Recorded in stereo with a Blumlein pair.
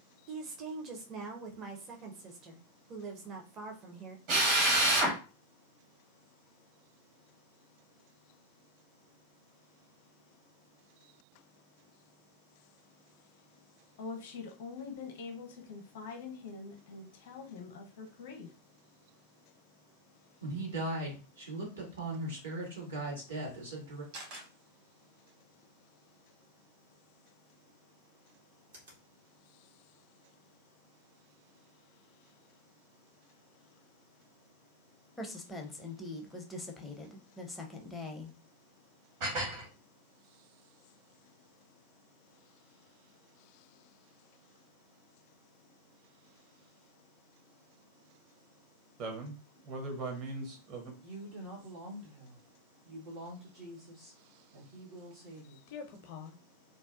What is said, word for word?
He is staying just now with my second sister, who lives not far from here. Oh, if she'd only been able to confide in him and tell him of her grief. When he died, she looked upon her spiritual guide's death as a direct... Her suspense, indeed, was dissipated the second day. Seven, whether by means of... You do not belong to hell. You belong to Jesus, and he will save you. Dear Papa,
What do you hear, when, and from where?
0.3 s a woman speaking: 30° right, 0.7 m
4.3 s a drill: 45° right, 1.2 m
14.0 s a woman speaking: 55° left, 0.7 m
20.4 s a woman speaking: 70° right, 1.3 m
24.1 s a camera shutter: 40° right, 1.1 m
28.7 s a finger snap: 65° right, 1.0 m
35.2 s a woman speaking: 5° left, 0.6 m
39.2 s dishes clattering: 50° right, 1.3 m
49.0 s a man speaking: 35° right, 0.9 m
51.0 s a woman speaking: 55° right, 0.7 m
55.7 s a woman speaking: 50° left, 0.6 m